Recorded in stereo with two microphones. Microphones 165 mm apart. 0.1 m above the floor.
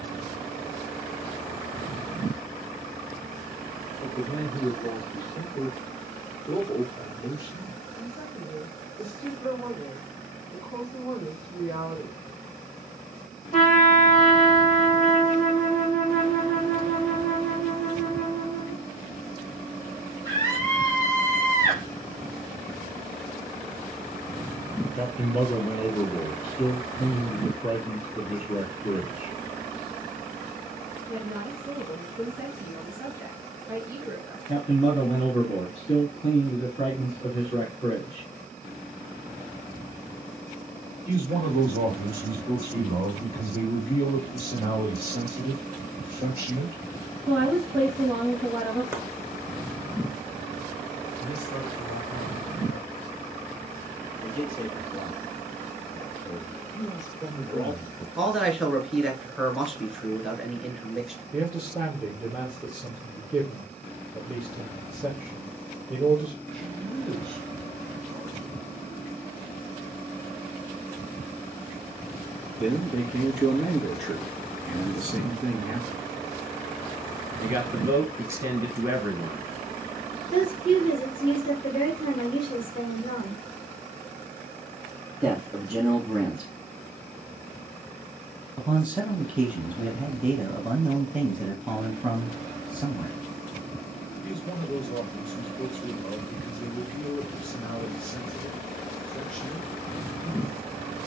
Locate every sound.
4.0 s a man speaking: 30° left (ahead or behind), 1.5 m
8.0 s a woman speaking: 5° left (ahead or behind), 3 m
13.5 s a trumpet: 45° left (ahead or behind), 1.6 m
20.2 s a scream: 20° left (ahead or behind), 3 m
25.0 s a man speaking: 35° left (ahead or behind), 2.5 m
31.1 s a woman speaking: 15° right (ahead or behind), 1.1 m
34.5 s a man speaking: 35° left (ahead or behind), 2.5 m
41.1 s a man speaking: 35° left (ahead or behind), 1.8 m
47.3 s a woman speaking: 5° left (ahead or behind), 2.0 m
48.9 s chopping: 15° right (ahead or behind), 0.8 m
51.2 s a man speaking: 30° left (ahead or behind), 2 m
54.2 s a man speaking: 15° left (ahead or behind), 3 m
56.7 s a man speaking: 20° left (ahead or behind), 1.9 m
58.2 s a man speaking: centre (ahead or behind), 1.1 m
61.3 s a man speaking: centre (ahead or behind), 3 m
66.5 s a man speaking: 5° left (ahead or behind), 2.5 m
72.6 s a man speaking: centre (ahead or behind), 2.5 m
77.4 s a man speaking: 15° right (ahead or behind), 1.3 m
80.3 s a woman speaking: 30° left (ahead or behind), 1.7 m
85.2 s a man speaking: 5° right (ahead or behind), 2.5 m
88.6 s a man speaking: 5° right (ahead or behind), 3 m
94.2 s a man speaking: 5° left (ahead or behind), 1.1 m